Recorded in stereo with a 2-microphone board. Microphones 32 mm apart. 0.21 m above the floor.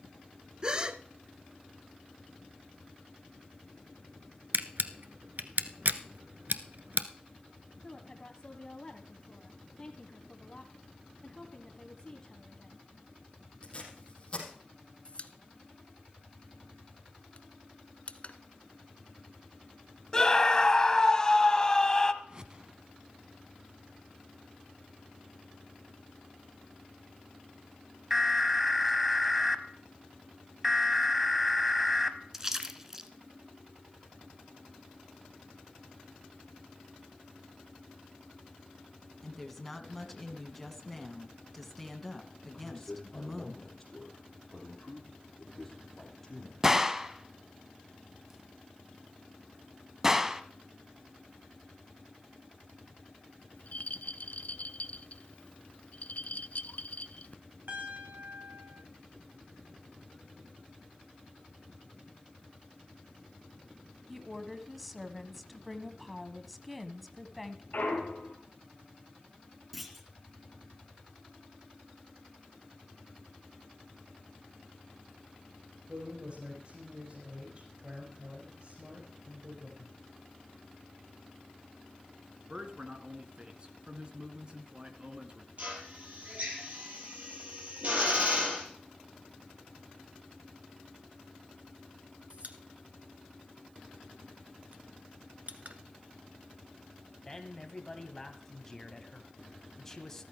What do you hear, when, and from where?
0.6 s a gasp: 30° right (ahead or behind), 0.7 m
4.5 s a camera shutter: 65° right (ahead or behind), 0.9 m
7.8 s a woman speaking: 30° left (ahead or behind), 1.2 m
13.6 s tape being pulled: 30° left (ahead or behind), 4.5 m
15.1 s a pop: 45° left (ahead or behind), 0.8 m
20.1 s a scream: 20° left (ahead or behind), 1.0 m
22.2 s a whoosh: 30° right (ahead or behind), 0.9 m
28.1 s an alarm: 5° right (ahead or behind), 0.8 m
32.3 s a splash: 15° right (ahead or behind), 1.1 m
39.2 s a woman speaking: 5° left (ahead or behind), 1.5 m
42.5 s a man speaking: 10° left (ahead or behind), 7 m
46.6 s a gunshot: 15° right (ahead or behind), 0.7 m
53.6 s a rattle: 55° left (ahead or behind), 0.5 m
57.7 s a piano: 80° right, 3 m
64.1 s a woman speaking: centre (ahead or behind), 1.4 m
67.7 s a clunk: 65° left (ahead or behind), 3.5 m
69.7 s a clunk: 5° right (ahead or behind), 1.8 m
75.9 s a woman speaking: 45° right (ahead or behind), 5 m
82.5 s a man speaking: 35° right (ahead or behind), 2 m
85.6 s a drill: 50° right (ahead or behind), 6 m
92.3 s a pop: 50° right (ahead or behind), 1.2 m
97.2 s a man speaking: 15° left (ahead or behind), 1.5 m